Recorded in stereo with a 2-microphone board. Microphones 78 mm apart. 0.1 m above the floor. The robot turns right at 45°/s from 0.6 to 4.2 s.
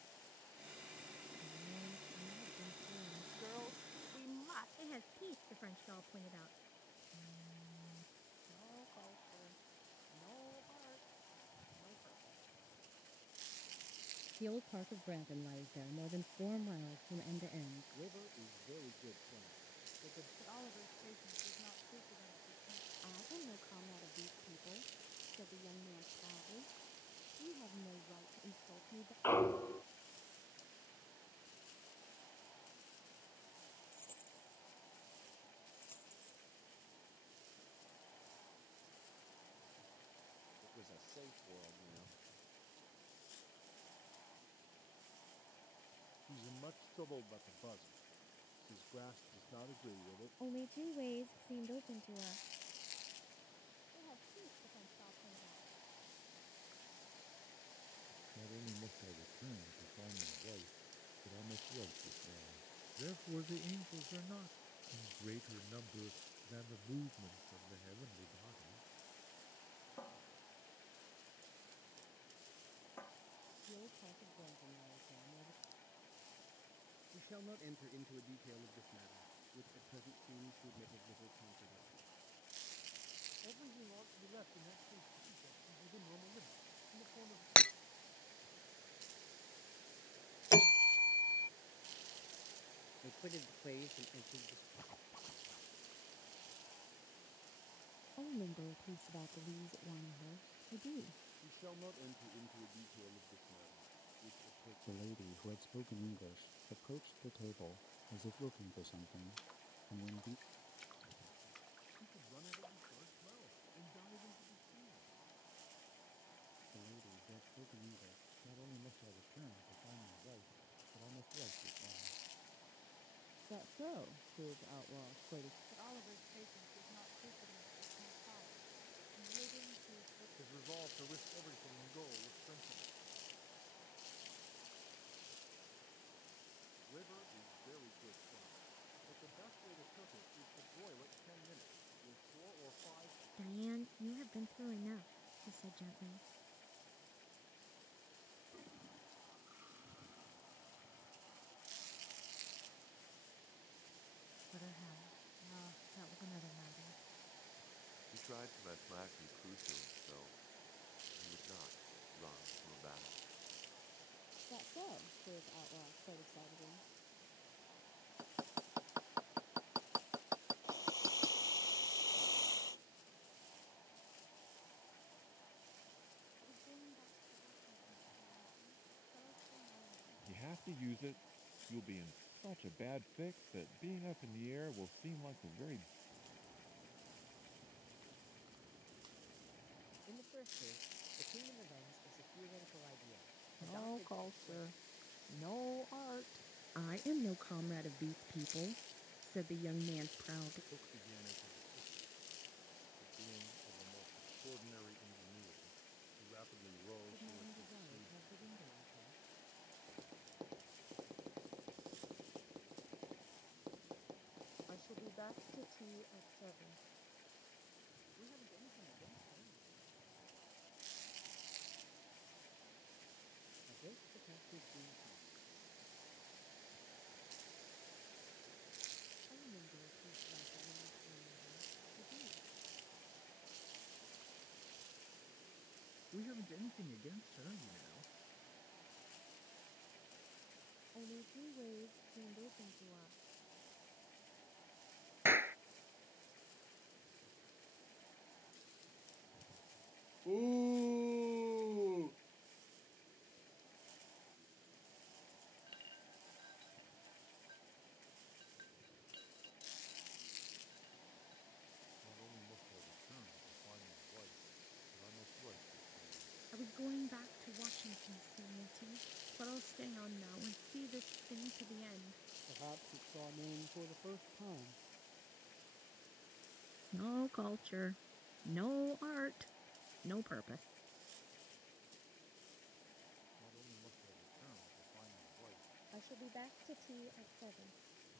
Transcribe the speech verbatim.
No big dreams, girls. We must. It has teeth, the French doll pointed out. No culture, no heart, no purpose. The old park of Brandon lies there, more than four miles from end to end. River is very good plan. But the Oliver's patience is not proof against the king. I am no comrade of these people, said the young man proudly. You have no right to insult me, but... It was a safe world now. He's in much trouble about the buzzer. His grasp does not agree with it. Only two ways seemed open to us. It has teeth, the French doll pointed out. Not only must I return to find my wife, but I must write this man. Therefore the angels are not in greater number than the movements of the heavenly body. The old park of Brandon lies there, more than... We shall not enter into a detail of this matter, which at present seems to admit of little controversy. Everything ought to be left in that case to suggestions within normal limits, in the form of... They quitted the place and entered the... I remember a piece about the Lees at Winehouse. I do. We shall not enter into a detail of this matter, which approached... The lady, who had spoken English, approached the table as if looking for something, and when deep... He could run out of his large mouth and dive into the sea. The lady, who had spoken English, not only must I return to find my wife, but I must write this man. That so? Quoth Outlaw, quite a... But Oliver's patience is not proof against the king's power. Waiting to... His resolve to risk everything and go was strengthened. River is very good fun, but the best way to cook it is to boil it ten minutes with four or five... Diane, you have been through enough, he said gently. But her hand, ah, that was another matter. He tried to let Blackie prove to himself he would not run from a battle. That so? Quoth Outlaw, quite excitedly. You have to use it. You'll be in such a bad fix that being up in the air will seem like the very... In the first case, the kingdom of ends is a theoretical idea. No culture, no art. I am no comrade of these people, said the young man proudly. The book began as a necessity. The being of a most extraordinary ingenuity, who rapidly rose to the I shall be back to tea at seven. We haven't anything against him. A great detective being found. I remember a piece about the Lees at Winehouse. I do. We haven't anything against her, you know. Only two ways seemed open to us. Ooh! Not only must I return to find my wife, but I must write this man. I was going back to Washington, Serenity, but I'll stay on now and see this thing to the end. Perhaps it saw men for the first time. No culture, no art, no purpose. Not only must I return to find my wife. I shall be back to tea at seven.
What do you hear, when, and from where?
1.4 s a woman speaking: 120° right; by 3.2 s 35° right
3.3 s a woman speaking: 20° right; by 4.7 s 20° left
4.8 s a woman speaking: 25° left (ahead or behind)
7.0 s a phone buzzing: 45° left (ahead or behind)
8.5 s a woman speaking: 45° left (ahead or behind)
14.4 s a woman speaking: 20° right (ahead or behind)
17.9 s a man speaking: 50° right (ahead or behind)
20.4 s a woman speaking: 20° left (ahead or behind)
23.0 s a woman speaking: 30° left (ahead or behind)
29.2 s a clunk: 30° left (ahead or behind)
33.9 s keys jangling: 30° left (ahead or behind)
40.6 s a man speaking: 60° right (ahead or behind)
46.3 s a man speaking: 60° left (ahead or behind)
50.4 s a woman speaking: 20° left (ahead or behind)
54.0 s a woman speaking: 80° left
58.4 s a man speaking: 45° right (ahead or behind)
63.0 s a man speaking: 25° right (ahead or behind)
70.0 s a cupboard door: 30° left (ahead or behind)
73.7 s a woman speaking: 60° left (ahead or behind)
75.6 s a pop: 35° left (ahead or behind)
77.1 s a man speaking: 35° right (ahead or behind)
83.4 s a man speaking: 80° right
87.6 s breaking glass: 15° left (ahead or behind)
90.5 s a bell: 45° left (ahead or behind)
93.0 s a man speaking: 40° left (ahead or behind)
94.8 s a zipper: 30° left (ahead or behind)
98.2 s a woman speaking: 45° left (ahead or behind)
101.4 s a man speaking: 40° right (ahead or behind)
104.9 s a man speaking: 65° left (ahead or behind)
109.4 s a splash: 5° left (ahead or behind)
112.0 s a man speaking: 15° left (ahead or behind)
116.7 s a man speaking: 40° right (ahead or behind)
118.4 s a man speaking: 40° right (ahead or behind)
123.5 s a woman speaking: 55° right (ahead or behind)
125.7 s a woman speaking: 35° right (ahead or behind)
130.4 s a man speaking: 65° left (ahead or behind)
136.9 s a man speaking: 35° left (ahead or behind)
143.4 s a woman speaking: 15° right (ahead or behind)
148.5 s a toilet flushing: 25° right (ahead or behind)
154.5 s a woman speaking: 30° left (ahead or behind)
158.1 s a man speaking: 15° right (ahead or behind)
164.5 s a woman speaking: 60° left (ahead or behind)
168.2 s hammering: 40° right (ahead or behind)
170.6 s a hiss: 55° left (ahead or behind)
176.4 s a woman speaking: 30° left (ahead or behind)
180.3 s a man speaking: 25° right (ahead or behind)
186.1 s a crack: 75° right (ahead or behind)
190.1 s a man speaking: centre (ahead or behind)
193.6 s a woman speaking: 55° left (ahead or behind)
196.8 s a woman speaking: 5° left (ahead or behind)
200.7 s a man speaking: 20° left (ahead or behind)
207.1 s a woman speaking: 80° right
209.9 s tapping: 70° right (ahead or behind)
214.7 s a woman speaking: 70° left (ahead or behind)
218.2 s a man speaking: 15° left (ahead or behind)
223.7 s a man speaking: 70° right (ahead or behind)
229.3 s a woman speaking: 5° left (ahead or behind)
236.1 s a man speaking: 10° right (ahead or behind)
240.9 s a woman speaking: centre (ahead or behind)
245.2 s a clap: 30° right (ahead or behind)
250.2 s a shout: 15° right (ahead or behind)
255.7 s a clink: 85° right
262.0 s a man speaking: 15° left (ahead or behind)
266.5 s a woman speaking: 10° right (ahead or behind)
272.5 s a man speaking: 60° right (ahead or behind)
276.9 s a woman speaking: 15° right (ahead or behind)
283.4 s a man speaking: 15° left (ahead or behind)
285.9 s a woman speaking: 50° right (ahead or behind)